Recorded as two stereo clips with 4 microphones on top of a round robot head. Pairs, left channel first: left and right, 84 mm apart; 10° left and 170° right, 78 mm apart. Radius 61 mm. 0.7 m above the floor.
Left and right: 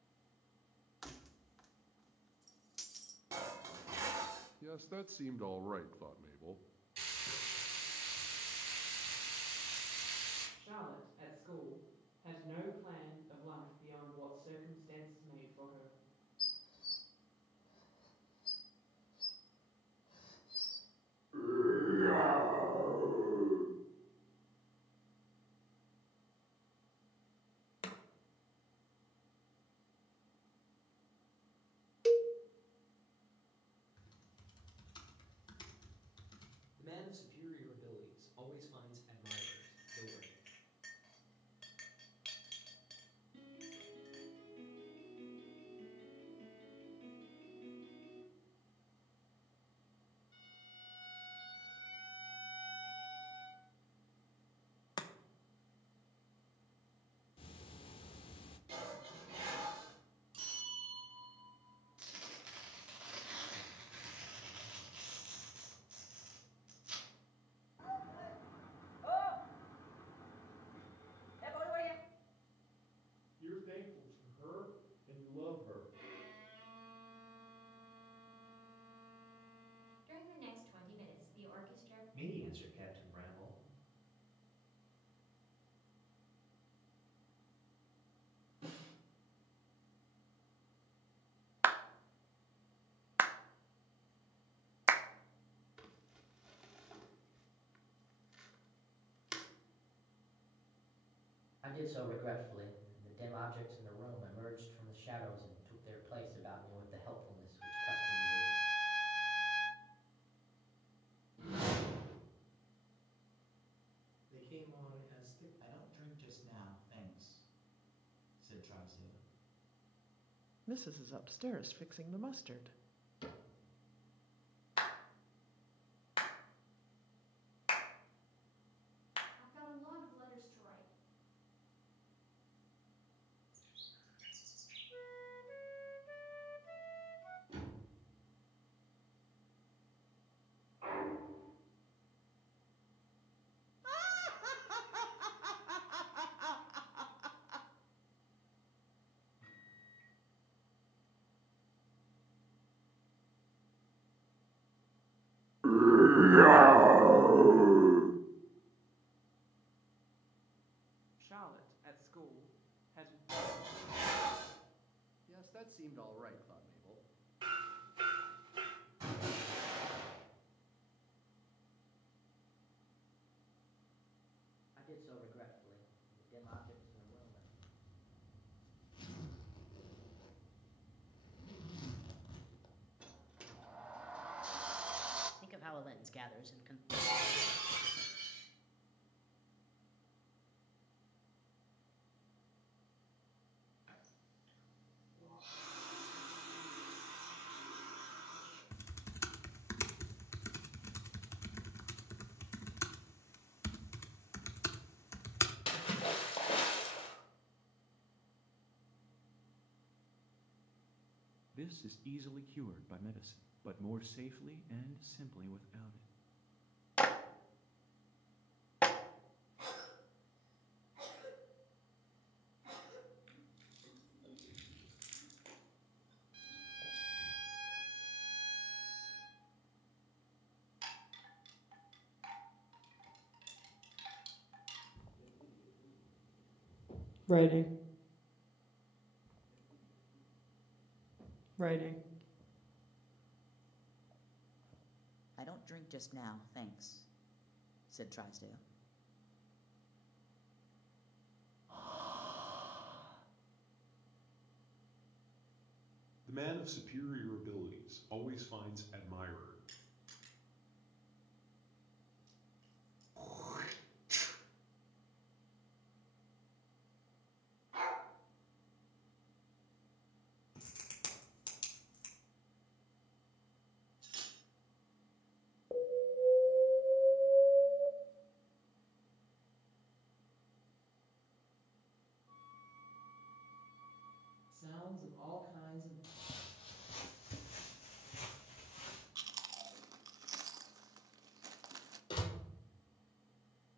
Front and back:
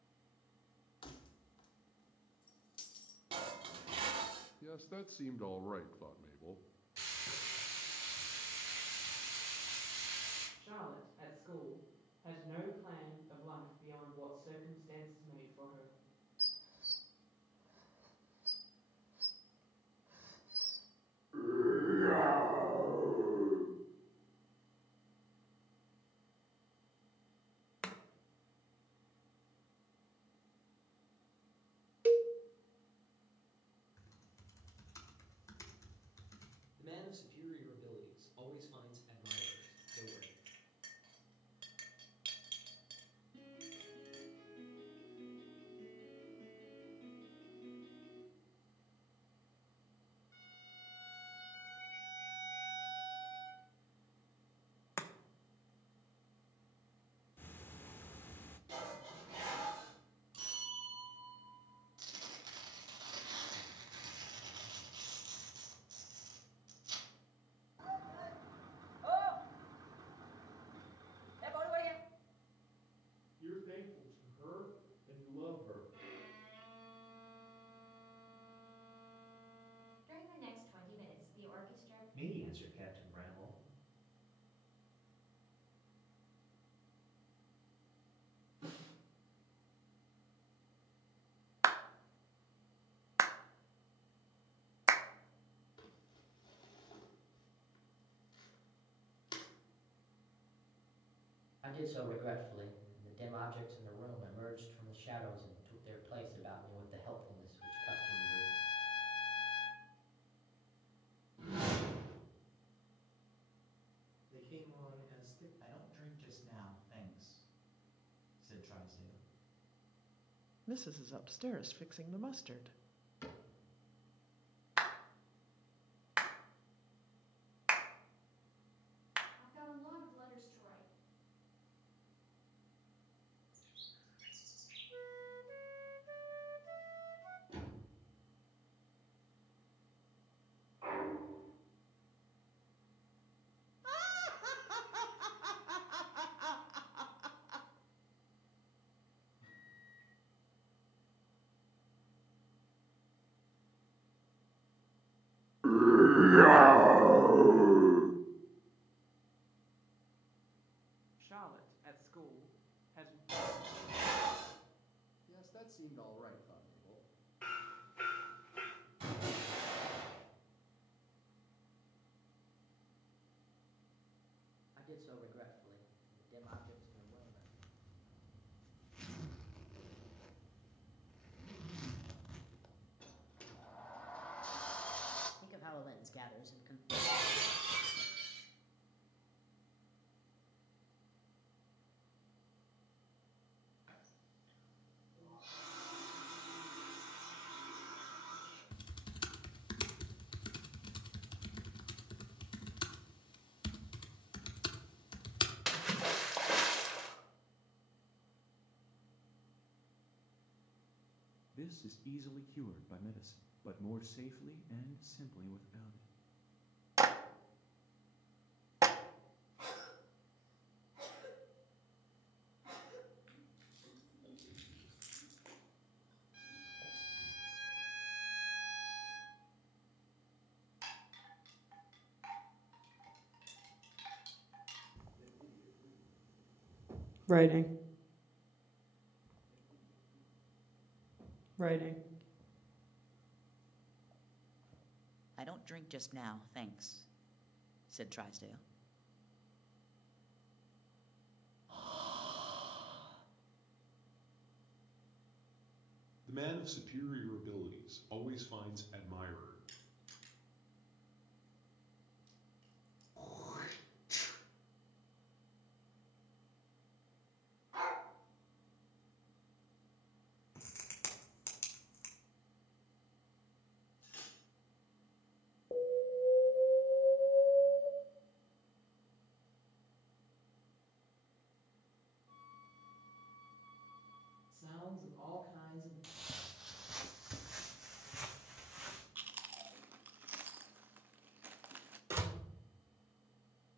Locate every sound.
1.0 s keys jangling: straight ahead, 1.1 m
3.3 s dishes clattering: 155° right, 0.9 m
4.6 s a man speaking: 45° right, 0.7 m
7.0 s frying: 110° right, 5 m
10.6 s a woman speaking: 110° right, 3 m
16.4 s dishes clattering: 125° left, 1.9 m
21.3 s a scream: 110° right, 4.5 m
27.8 s chopping: 90° left, 1.3 m
32.0 s a cowbell: straight behind, 0.9 m
34.0 s typing on a keyboard: 60° left, 1.8 m
36.8 s a man speaking: 145° right, 3 m
39.2 s a clink: 175° left, 1.6 m
43.3 s a piano: 120° right, 4 m
50.3 s a violin: 65° left, 2.5 m
55.0 s chopping: 65° left, 0.9 m
57.4 s ticking: 75° left, 0.6 m
58.7 s dishes clattering: 125° right, 8 m
60.3 s a bell: 130° right, 2.5 m
62.0 s tearing paper: 165° right, 1.7 m
67.8 s a shout: 155° left, 1.6 m
73.4 s a man speaking: 120° right, 7 m
75.9 s a violin: 130° right, 5.5 m
80.1 s a woman speaking: 110° right, 4.5 m
82.1 s a man speaking: 130° right, 5 m
88.6 s a snare drum: 120° right, 6 m
91.6 s a clap: 145° right, 0.7 m
95.8 s crumpling: 10° right, 1.9 m
101.6 s a man speaking: 155° right, 4.5 m
107.6 s a trumpet: 5° left, 0.9 m
111.4 s a whoosh: 130° right, 5 m
114.3 s a man speaking: 120° right, 7 m
115.6 s a man speaking: 95° right, 3.5 m
120.7 s a woman speaking: 120° right, 0.5 m
123.2 s a cupboard door: 70° left, 3 m
124.8 s a clap: 115° left, 1.9 m
129.4 s a woman speaking: 135° right, 6.5 m
133.5 s a bird: 125° right, 6.5 m
134.9 s a flute: 170° left, 1.0 m
137.5 s a door slam: 135° right, 7 m
140.8 s a clunk: 115° right, 6.5 m
143.8 s laughter: 135° right, 1.3 m
149.4 s a microwave: 20° left, 3 m
155.6 s a scream: 105° right, 0.8 m
161.2 s a woman speaking: 130° right, 1.2 m
163.3 s dishes clattering: 150° right, 5.5 m
165.3 s a man speaking: 20° right, 1.6 m
167.4 s hammering: 70° right, 1.6 m
169.0 s an explosion: 145° right, 6 m
174.8 s a man speaking: 160° left, 1.7 m
176.4 s a zipper: 90° left, 1.2 m
183.0 s a sliding door: 40° right, 1.0 m
185.4 s a man speaking: 15° left, 1.4 m
186.9 s breaking glass: 150° right, 5.5 m
193.9 s a running tap: 115° right, 5.5 m
198.7 s typing on a keyboard: 30° left, 0.8 m
205.7 s a splash: 105° left, 2.0 m
211.5 s a man speaking: 30° right, 0.6 m
217.0 s a clap: 160° left, 1.0 m
219.6 s a cough: 120° right, 6 m
223.3 s crushing: 100° right, 3.5 m
226.3 s a violin: 90° right, 2.5 m
230.8 s a chime: 105° right, 3 m
235.0 s writing: 135° left, 0.5 m
239.3 s writing: 140° right, 1.0 m
245.4 s a man speaking: 110° left, 0.6 m
251.7 s breathing: 160° right, 0.7 m
256.3 s a man speaking: 145° right, 1.6 m
259.7 s crushing: 150° right, 5 m
263.2 s throat clearing: 40° right, 1.5 m
267.7 s a dog barking: 115° right, 3 m
270.6 s a crack: 70° left, 2.5 m
274.0 s cutlery clinking: 65° right, 0.7 m
275.7 s an alarm: 10° left, 1.6 m
282.3 s a flute: 145° right, 4 m
284.5 s a woman speaking: 120° right, 7.5 m
286.0 s footsteps: 105° left, 0.8 m
289.1 s chewing: 110° right, 0.6 m
292.1 s a door slam: 130° left, 1.3 m